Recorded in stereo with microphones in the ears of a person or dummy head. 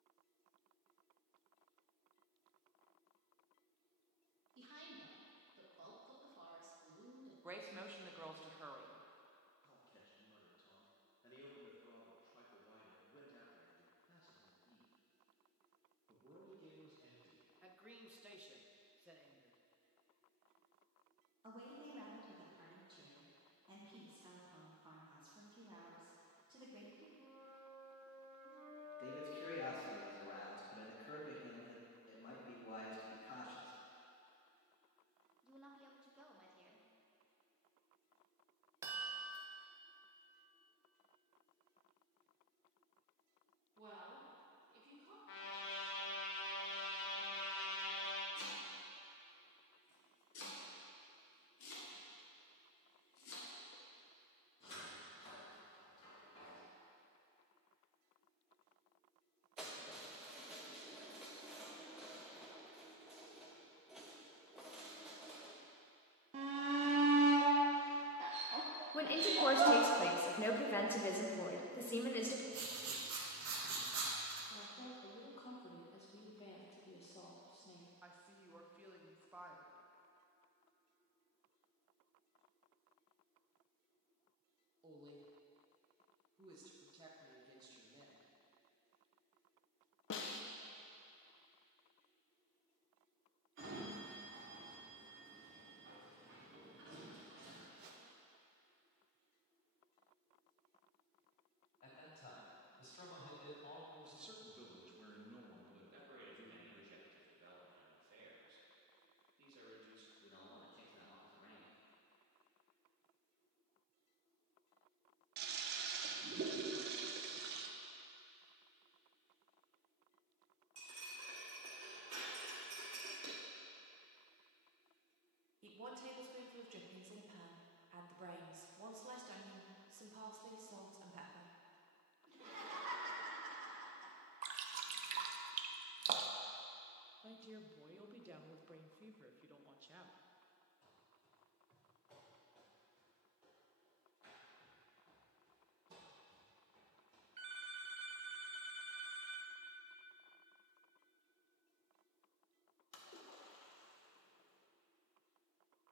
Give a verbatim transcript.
Behind them, the bulk of the forest loomed. Grace motioned the girls to hurry. I'll catch him, muttered Tom, and he opened the throttle a trifle wider and went after him, faster than he. The world again was empty. At Green Station, said Ingrid. Away they rattled with a party cheer, and Pete sat upon the farmhouse for a few hours, to the great people. David's curiosity was aroused, but it occurred to him that it might be wise to be cautious. You will not be able to go, my dear. Well, if you can't... When intercourse takes place, if no preventive is employed, the semen is... I felt a little comforted as we advanced to the assault, saying, I see you are feeling inspired. Only, who is to protect me against your men? At that time, the struggle had been almost a certain village where no one lived. Separated from any rejected development affairs. These are reduced to the law that takes them off the rain. Heat one tablespoonful of drippings in a pan. Add the brains, one sliced onion, some parsley, salt and pepper. My dear boy, you'll be down with brain fever if you don't watch out.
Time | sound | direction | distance
4.5 | a woman speaking | 70° right (ahead or behind) | 1.7 m
7.4 | a woman speaking | 15° right (ahead or behind) | 0.7 m
9.6 | a man speaking | 25° left (ahead or behind) | 1.0 m
16.1 | a man speaking | 15° right (ahead or behind) | 1.1 m
17.6 | a man speaking | centre (ahead or behind) | 0.8 m
21.4 | a woman speaking | 30° right (ahead or behind) | 1.0 m
27.1 | a flute | 35° right (ahead or behind) | 0.9 m
29.0 | a man speaking | 35° left (ahead or behind) | 1.6 m
35.4 | a woman speaking | 10° right (ahead or behind) | 0.6 m
38.8 | a chime | 10° right (ahead or behind) | 0.8 m
43.8 | a woman speaking | 35° right (ahead or behind) | 1.3 m
45.3 | a trumpet | 55° left (ahead or behind) | 1.0 m
48.4 | chopping | 60° left (ahead or behind) | 1.2 m
54.6 | a cupboard door | 35° left (ahead or behind) | 2 m
59.6 | keys jangling | 5° left (ahead or behind) | 0.7 m
66.3 | a shout | 35° right (ahead or behind) | 0.5 m
68.9 | a woman speaking | 15° left (ahead or behind) | 0.8 m
72.5 | writing | 65° right (ahead or behind) | 1.0 m
74.5 | a woman speaking | 25° left (ahead or behind) | 1.2 m
78.0 | a woman speaking | 15° right (ahead or behind) | 0.8 m
84.8 | a woman speaking | 15° right (ahead or behind) | 1.1 m
90.1 | a snare drum | 55° left (ahead or behind) | 0.5 m
93.6 | a sliding door | 60° right (ahead or behind) | 1.4 m
97.8 | a whoosh | 40° right (ahead or behind) | 1.0 m
101.8 | a man speaking | 40° left (ahead or behind) | 2.5 m
103.9 | a man speaking | centre (ahead or behind) | 1.1 m
105.9 | a man speaking | 45° right (ahead or behind) | 1.8 m
110.2 | a man speaking | 25° left (ahead or behind) | 1.3 m
115.4 | a toilet flushing | 50° right (ahead or behind) | 0.5 m
120.8 | cutlery clinking | 40° right (ahead or behind) | 1.6 m
123.2 | a clap | 55° right (ahead or behind) | 1.8 m
125.6 | a woman speaking | 45° right (ahead or behind) | 0.9 m
132.3 | laughter | 30° right (ahead or behind) | 1.4 m
134.4 | dripping | 35° right (ahead or behind) | 0.6 m
137.2 | a woman speaking | centre (ahead or behind) | 0.6 m
140.8 | running footsteps | 40° left (ahead or behind) | 1.9 m
147.4 | a phone ringing | 25° right (ahead or behind) | 0.7 m
152.9 | a splash | 55° left (ahead or behind) | 0.8 m